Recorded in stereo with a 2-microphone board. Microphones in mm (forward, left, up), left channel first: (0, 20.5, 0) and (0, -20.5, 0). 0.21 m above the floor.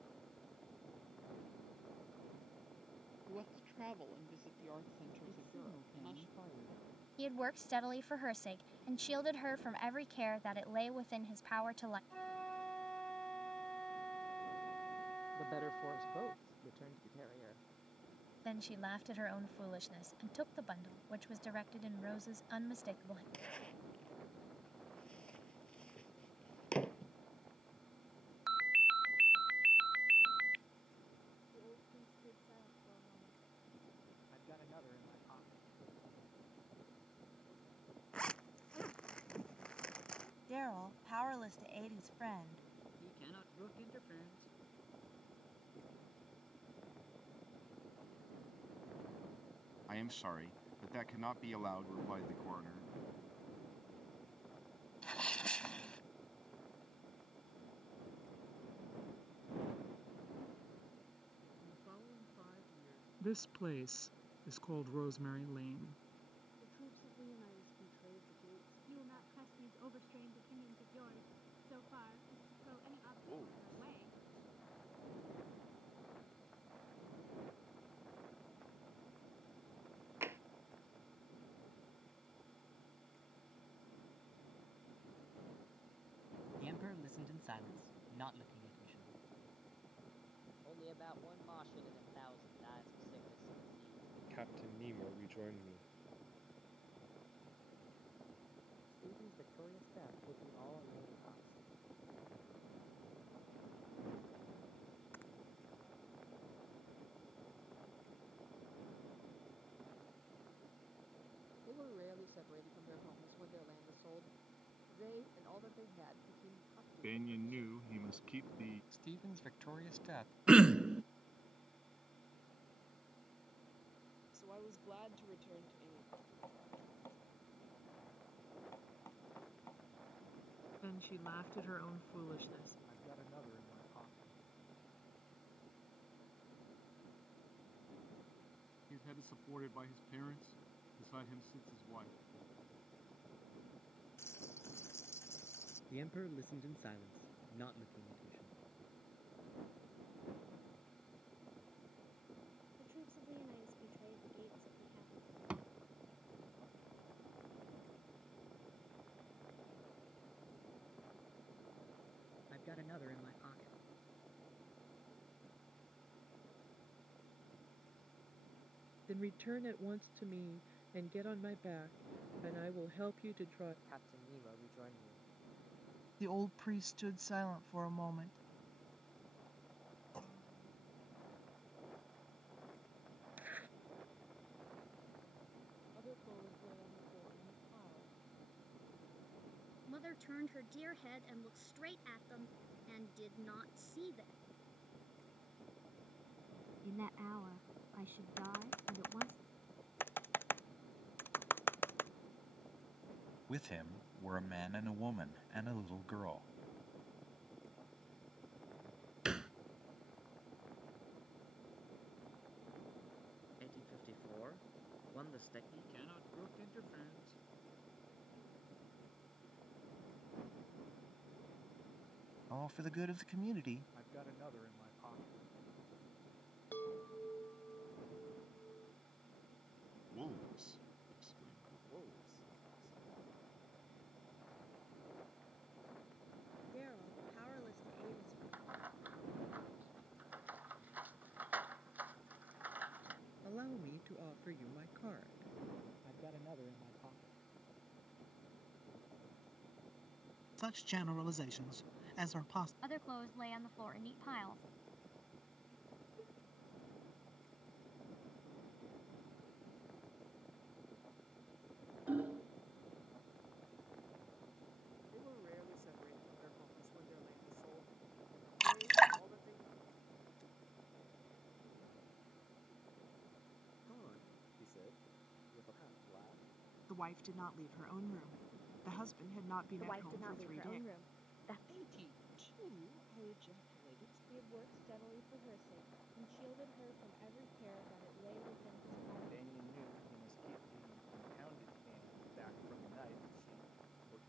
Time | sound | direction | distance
3.3 | a woman speaking | 30° right (ahead or behind) | ?
5.3 | a woman speaking | 45° left (ahead or behind) | ?
7.2 | a woman speaking | 10° left (ahead or behind) | ?
12.1 | a flute | 20° left (ahead or behind) | ?
15.3 | a woman speaking | 10° left (ahead or behind) | ?
18.4 | a woman speaking | centre (ahead or behind) | ?
23.3 | a zipper | 25° left (ahead or behind) | ?
28.5 | a ringtone | 10° right (ahead or behind) | ?
31.5 | a woman speaking | 50° left (ahead or behind) | ?
34.3 | a man speaking | 85° left | ?
38.1 | a zipper | 20° left (ahead or behind) | ?
40.5 | a woman speaking | 10° right (ahead or behind) | ?
43.0 | a man speaking | 35° left (ahead or behind) | ?
49.9 | a man speaking | 5° left (ahead or behind) | ?
55.0 | a sneeze | 25° left (ahead or behind) | ?
61.6 | a woman speaking | 15° right (ahead or behind) | ?
63.2 | a woman speaking | 10° left (ahead or behind) | ?
66.6 | a woman speaking | 50° left (ahead or behind) | ?
68.9 | a woman speaking | 60° right (ahead or behind) | ?
73.2 | a man speaking | 30° left (ahead or behind) | ?
80.2 | tapping | 75° right (ahead or behind) | ?
86.6 | a man speaking | 30° right (ahead or behind) | ?
90.6 | a man speaking | 15° left (ahead or behind) | ?
94.3 | a man speaking | centre (ahead or behind) | ?
98.9 | a man speaking | 50° left (ahead or behind) | ?
105.1 | snoring | 55° left (ahead or behind) | ?
111.7 | a man speaking | 50° right (ahead or behind) | ?
117.0 | a man speaking | 25° right (ahead or behind) | ?
118.9 | a man speaking | 25° left (ahead or behind) | ?
120.5 | throat clearing | 25° right (ahead or behind) | ?
124.3 | a woman speaking | 10° right (ahead or behind) | ?
126.1 | knocking | 75° left (ahead or behind) | ?
130.8 | a woman speaking | 55° left (ahead or behind) | ?
132.9 | a man speaking | 80° left | ?
138.9 | a man speaking | 35° left (ahead or behind) | ?
144.2 | a bell | 85° left | ?
145.9 | a man speaking | 50° left (ahead or behind) | ?
152.8 | a woman speaking | 60° right (ahead or behind) | ?
155.5 | a thud | 30° right (ahead or behind) | ?
162.5 | a man speaking | 40° left (ahead or behind) | ?
169.1 | a woman speaking | 45° right (ahead or behind) | ?
173.8 | a man speaking | 5° left (ahead or behind) | ?
176.2 | a woman speaking | 5° left (ahead or behind) | ?
180.1 | a clunk | 25° left (ahead or behind) | ?
183.4 | a zipper | 40° right (ahead or behind) | ?
185.9 | a woman speaking | 5° left (ahead or behind) | ?
189.9 | a woman speaking | 5° right (ahead or behind) | ?
196.8 | a woman speaking | 50° right (ahead or behind) | ?
198.4 | typing on a keyboard | 55° left (ahead or behind) | ?
203.5 | a man speaking | 10° right (ahead or behind) | ?
209.2 | a thud | 15° right (ahead or behind) | ?
213.6 | a man speaking | 35° left (ahead or behind) | ?
215.7 | a man speaking | 20° left (ahead or behind) | ?
222.5 | a man speaking | 15° right (ahead or behind) | ?
223.9 | a man speaking | 5° right (ahead or behind) | ?
226.7 | a chime | 50° left (ahead or behind) | ?
230.1 | a man speaking | 20° right (ahead or behind) | ?
231.9 | a man speaking | 10° right (ahead or behind) | ?
236.7 | a woman speaking | 5° left (ahead or behind) | ?
238.5 | keys jangling | 40° right (ahead or behind) | ?
243.4 | a woman speaking | 60° right (ahead or behind) | ?
246.0 | a man speaking | 45° right (ahead or behind) | ?
250.6 | a man speaking | 10° left (ahead or behind) | ?
252.8 | a woman speaking | 30° left (ahead or behind) | ?
256.2 | a cowbell | 5° left (ahead or behind) | ?
262.1 | hammering | 40° right (ahead or behind) | ?
265.1 | a man speaking | 75° right (ahead or behind) | ?
268.6 | dripping | 15° left (ahead or behind) | ?
273.9 | a man speaking | 80° left | ?
276.9 | a woman speaking | 25° left (ahead or behind) | ?
279.8 | a woman speaking | 45° left (ahead or behind) | ?
281.7 | a woman speaking | 10° right (ahead or behind) | ?
284.3 | a woman speaking | 10° right (ahead or behind) | ?
289.3 | a man speaking | 20° left (ahead or behind) | ?